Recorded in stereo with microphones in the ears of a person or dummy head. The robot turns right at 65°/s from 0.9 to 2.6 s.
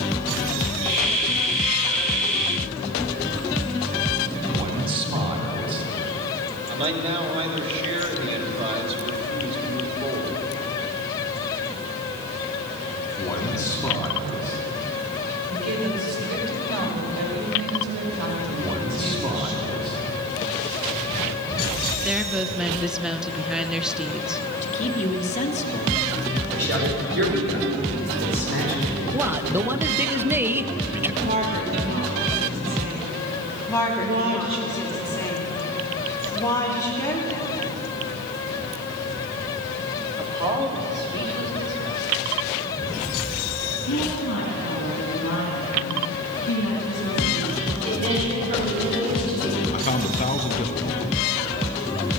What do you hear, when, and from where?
4.5 s a man speaking: 30° right (ahead or behind), 3 m
6.7 s a man speaking: 35° right (ahead or behind), 3 m
13.2 s a man speaking: 15° left (ahead or behind), 2.5 m
15.5 s a woman speaking: 85° right, 5 m
18.6 s a man speaking: 30° right (ahead or behind), 2 m
22.0 s a woman speaking: 5° right (ahead or behind), 0.9 m
24.6 s a man speaking: 40° left (ahead or behind), 1.1 m
26.5 s a man speaking: 65° right (ahead or behind), 4 m
29.1 s a man speaking: 15° right (ahead or behind), 0.8 m
31.2 s a woman speaking: 50° right (ahead or behind), 1.6 m
33.7 s a woman speaking: 15° left (ahead or behind), 2.5 m
40.2 s a man speaking: 25° right (ahead or behind), 2.5 m
43.9 s a woman speaking: 75° left (ahead or behind), 2.5 m
47.8 s a woman speaking: 35° right (ahead or behind), 7 m
49.7 s a man speaking: 30° left (ahead or behind), 0.7 m